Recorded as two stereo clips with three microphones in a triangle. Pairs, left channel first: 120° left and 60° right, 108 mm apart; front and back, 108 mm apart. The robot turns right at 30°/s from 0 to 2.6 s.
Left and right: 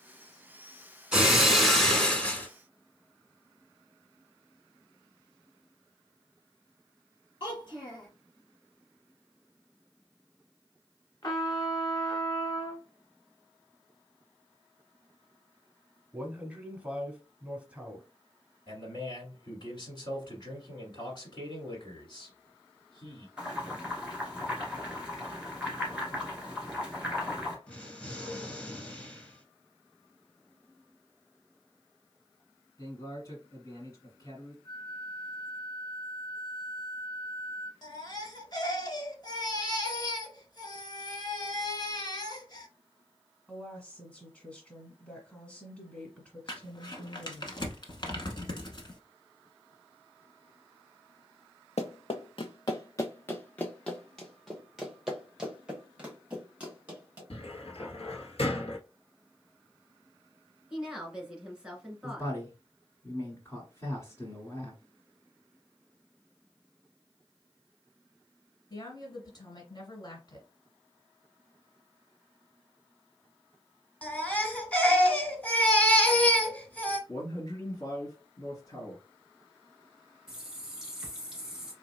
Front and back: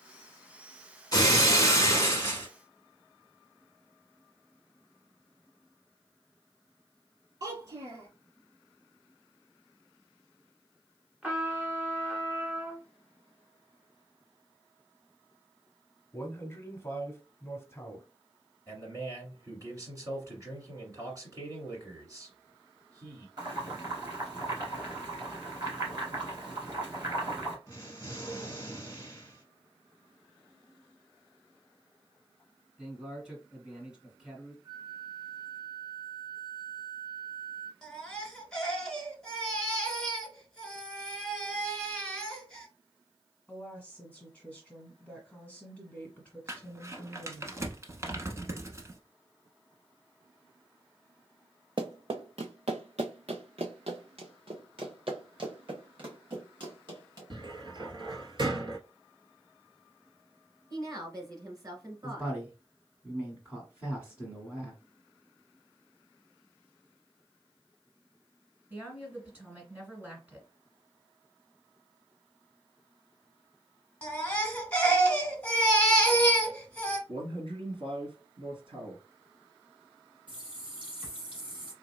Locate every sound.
1.1 s breaking glass: 15° left, 1.0 m; by 2.5 s 60° left, 1.0 m
7.4 s a child speaking: 135° right, 2.5 m
11.2 s a trumpet: 105° left, 1.3 m
16.1 s a man speaking: 10° right, 1.0 m
18.7 s a man speaking: 135° left, 1.6 m
23.4 s boiling: 145° right, 2 m
27.7 s an explosion: 45° left, 1.1 m
32.8 s a man speaking: 105° left, 1.8 m
34.6 s a flute: 155° left, 0.6 m
37.8 s a baby crying: 80° left, 1.0 m
43.5 s a woman speaking: 55° left, 1.5 m
46.5 s crumpling: 130° left, 0.8 m
51.8 s running footsteps: 135° left, 0.8 m; by 57.2 s 140° right, 3 m
57.3 s a cupboard door: 140° left, 0.9 m
60.7 s a woman speaking: 140° right, 1.5 m
62.0 s a woman speaking: 115° left, 1.4 m
68.7 s a woman speaking: 110° left, 2.0 m
74.0 s a baby crying: 55° left, 1.1 m
77.1 s a man speaking: 165° left, 2 m
80.3 s a running tap: 145° right, 2 m